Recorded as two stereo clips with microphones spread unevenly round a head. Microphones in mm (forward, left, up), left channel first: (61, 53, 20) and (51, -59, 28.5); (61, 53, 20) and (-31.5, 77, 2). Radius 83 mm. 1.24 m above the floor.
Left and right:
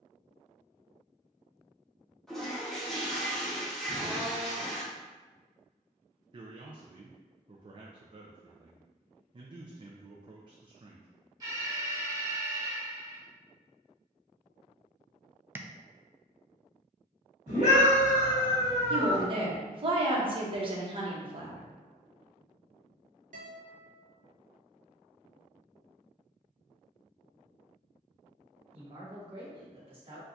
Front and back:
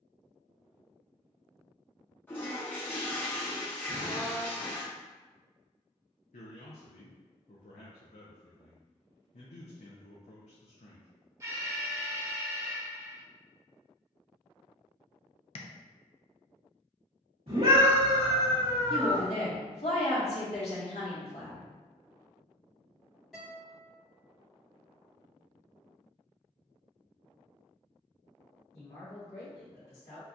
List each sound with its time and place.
2.3 s a toilet flushing: 5° right, 0.9 m
3.8 s a drill: 50° right, 1.3 m
6.3 s a man speaking: 45° right, 0.5 m
11.4 s an alarm: 150° right, 0.7 m
15.6 s tapping: 20° right, 0.5 m
17.5 s a scream: 155° right, 2.0 m
18.9 s a woman speaking: 55° right, 1.0 m
23.3 s a guitar: 105° right, 1.0 m
28.7 s a man speaking: 50° right, 1.4 m